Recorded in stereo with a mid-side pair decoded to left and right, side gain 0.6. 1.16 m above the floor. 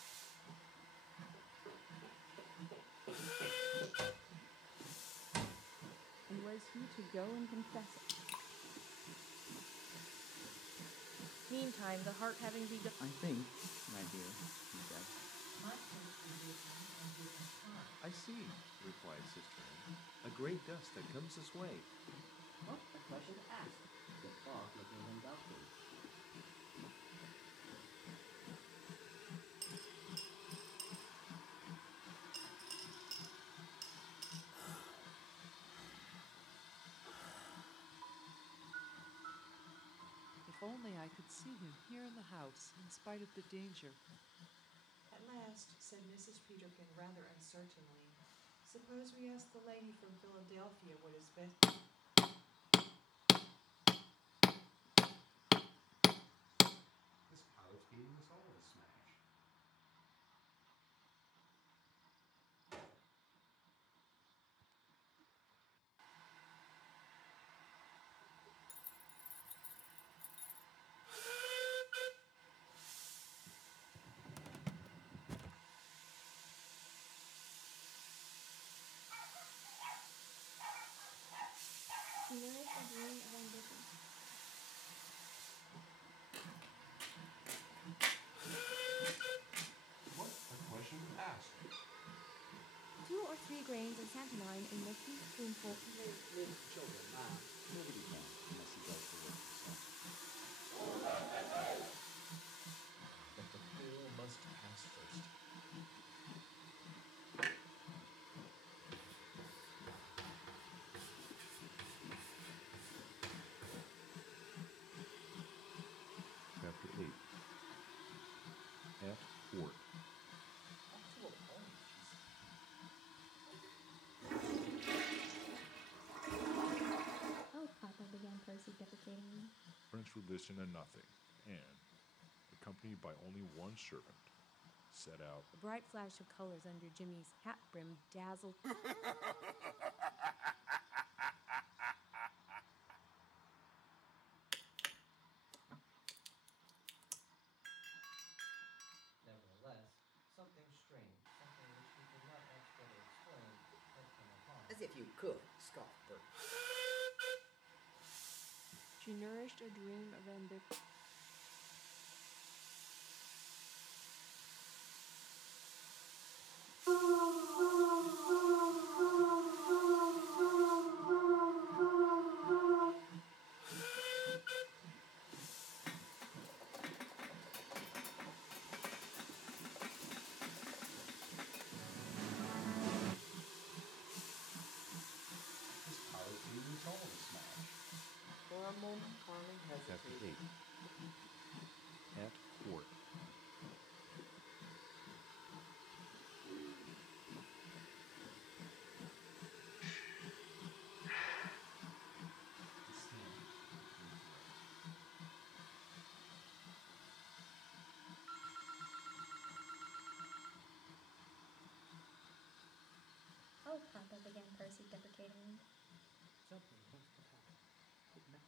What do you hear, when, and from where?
1.3 s running footsteps: 70° right, 4.5 m; by 3.9 s 75° right, 6 m
4.0 s an alarm clock: 50° right, 2.5 m
6.3 s a woman speaking: 45° right, 0.7 m
8.1 s dripping: 45° left, 1.4 m
11.5 s a woman speaking: 55° right, 0.6 m
13.0 s a man speaking: 35° left, 1.2 m
15.6 s a woman speaking: 60° right, 6.5 m
18.0 s a man speaking: 15° left, 1.0 m
22.7 s a man speaking: 50° right, 3.5 m
29.6 s a dropped coin: 45° right, 3 m
34.5 s a gasp: 30° left, 1.5 m
38.0 s a piano: 65° right, 5 m
40.5 s a woman speaking: straight ahead, 0.7 m
45.1 s a woman speaking: 65° right, 4 m
51.6 s hammering: 30° left, 0.7 m
57.3 s a man speaking: 50° right, 7 m
62.7 s a gunshot: 30° right, 2 m
68.7 s keys jangling: 30° left, 0.6 m
74.0 s a cupboard door: 15° right, 0.7 m
79.1 s a dog barking: 60° right, 7 m
82.2 s a woman speaking: 65° right, 1.1 m
86.3 s footsteps: 60° right, 5 m
90.2 s a man speaking: 35° right, 3.5 m
91.7 s a cat meowing: 35° right, 3.5 m
93.0 s a woman speaking: 5° left, 1.0 m
95.8 s a man speaking: 65° right, 3.5 m
97.7 s a man speaking: 70° left, 1.7 m
100.7 s a shout: 60° right, 6 m
103.0 s a man speaking: 55° right, 3.5 m
107.4 s a clunk: 50° right, 1.9 m
108.9 s writing: 65° right, 8 m
116.6 s a man speaking: 45° right, 0.9 m
120.9 s a man speaking: 55° right, 3.5 m
122.3 s a toilet flushing: 50° right, 4 m
127.5 s a woman speaking: 15° left, 1.3 m
129.9 s a man speaking: 15° left, 0.7 m
135.5 s a woman speaking: 5° left, 0.7 m
138.6 s laughter: 45° right, 0.6 m
144.5 s crushing: 30° right, 1.0 m
147.6 s a doorbell: 20° right, 1.6 m
149.2 s a man speaking: 65° right, 5.5 m
154.7 s a man speaking: 20° right, 2.5 m
159.0 s a woman speaking: 15° right, 0.6 m
160.7 s a snare drum: 45° right, 0.6 m
166.9 s an alarm: 55° right, 5 m
175.8 s dishes clattering: 20° left, 1.0 m
181.7 s singing: 55° right, 0.7 m
185.8 s a man speaking: 55° right, 7 m
188.5 s a woman speaking: 65° left, 1.8 m
189.9 s a man speaking: 60° right, 0.5 m
196.1 s throat clearing: 60° right, 7 m
199.8 s breathing: 65° left, 0.6 m
202.9 s a man speaking: 50° right, 7.5 m
208.3 s a phone ringing: 15° right, 2 m
213.7 s a woman speaking: 25° right, 2.5 m
216.4 s a man speaking: 50° right, 2.5 m